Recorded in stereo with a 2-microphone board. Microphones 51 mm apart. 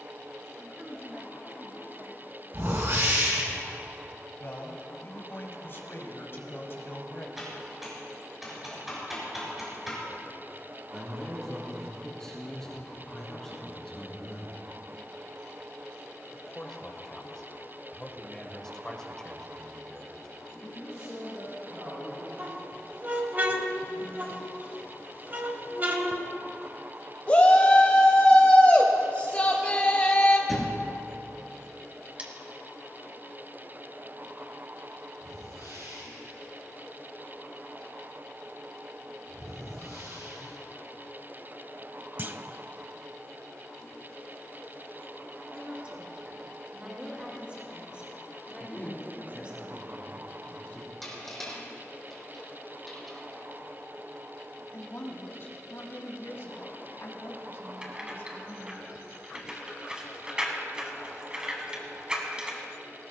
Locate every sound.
0.6 s a woman speaking: 55° right (ahead or behind), 3 m; by 2.4 s 15° right (ahead or behind), 1.6 m
2.5 s a whoosh: 60° right (ahead or behind), 3 m
4.4 s a man speaking: 50° left (ahead or behind), 1.9 m
7.4 s typing on a keyboard: 5° right (ahead or behind), 6 m
10.9 s a man speaking: 10° left (ahead or behind), 3.5 m
16.3 s a man speaking: 10° left (ahead or behind), 1.3 m
20.4 s a man speaking: 70° right (ahead or behind), 5 m
22.4 s a squeak: 35° right (ahead or behind), 1.2 m
27.3 s a shout: 30° left (ahead or behind), 1.0 m
30.5 s a thud: centre (ahead or behind), 2 m
32.2 s cutlery clinking: 25° right (ahead or behind), 1.4 m
35.2 s a whoosh: 80° right, 2.5 m
42.2 s a clunk: 40° right (ahead or behind), 0.5 m
45.5 s a woman speaking: 25° right (ahead or behind), 4 m
48.6 s a man speaking: 30° left (ahead or behind), 5.5 m
51.0 s crushing: 5° left (ahead or behind), 4 m
54.7 s a woman speaking: 55° left (ahead or behind), 2.5 m
57.8 s keys jangling: 20° right (ahead or behind), 1.6 m